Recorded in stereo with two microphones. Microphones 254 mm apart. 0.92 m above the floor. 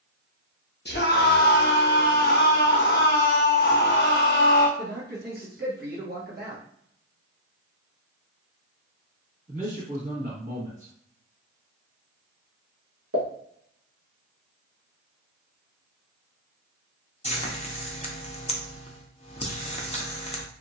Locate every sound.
0.8 s a scream: 45° left (ahead or behind), 0.7 m
4.8 s a man speaking: 40° right (ahead or behind), 1.0 m
9.5 s a man speaking: 30° right (ahead or behind), 1.3 m
13.1 s a pop: 55° right (ahead or behind), 1.0 m
17.2 s frying: 25° left (ahead or behind), 0.5 m